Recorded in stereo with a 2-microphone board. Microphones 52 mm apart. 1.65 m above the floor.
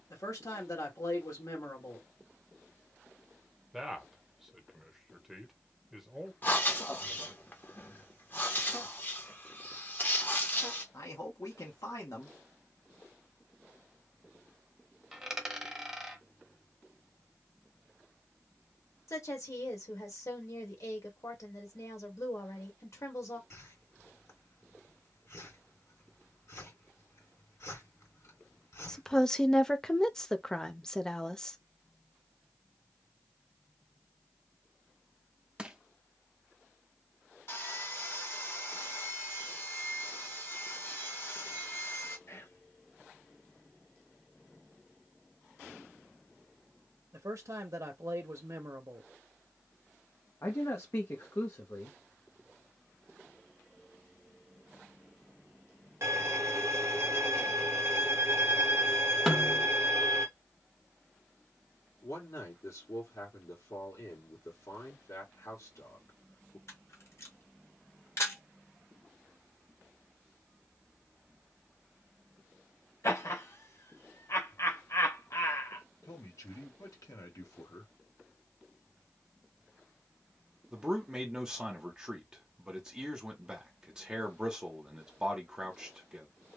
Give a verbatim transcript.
The first time that I played was memorable. That, said Commissioner Tate, is all. I hope we can find them. Such as he is, who has so near the egg of quarton that his nails are blue already, and trembles all. Suppose he never commits the crime, said Alice. The first time that I played was memorable. I do not speak exclusively. One night this wolf happened to fall in with the fine fat house dog. Tell me, Judy, what can I do for her? The brute made no sign of retreat, but its ears went back, its hair bristled, and its body crouched together.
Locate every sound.
0.1 s a man speaking: 85° left, 1.8 m
3.7 s a man speaking: 5° right (ahead or behind), 1.1 m
6.4 s breathing: 35° left (ahead or behind), 1.1 m
10.9 s a man speaking: 75° left (ahead or behind), 1.4 m
15.1 s a dropped coin: 10° right (ahead or behind), 1.1 m
19.1 s a woman speaking: 70° left (ahead or behind), 1.6 m
23.5 s a whoosh: 55° left (ahead or behind), 2.5 m
28.9 s a woman speaking: 10° left (ahead or behind), 0.6 m
35.6 s crushing: 15° right (ahead or behind), 0.5 m
37.5 s sawing: 50° left (ahead or behind), 2.5 m
42.3 s whispering: 50° left (ahead or behind), 1.1 m
47.1 s a man speaking: 65° right (ahead or behind), 0.6 m
50.4 s a man speaking: 60° left (ahead or behind), 0.8 m
56.0 s a violin: 55° right (ahead or behind), 0.9 m
59.3 s a snare drum: 5° right (ahead or behind), 1.3 m
62.0 s a man speaking: 80° left, 2 m
66.7 s a camera shutter: 60° left (ahead or behind), 1.5 m
73.0 s laughter: 65° left (ahead or behind), 1.4 m
76.0 s a man speaking: 90° left, 1.4 m
80.7 s a man speaking: 15° right (ahead or behind), 0.9 m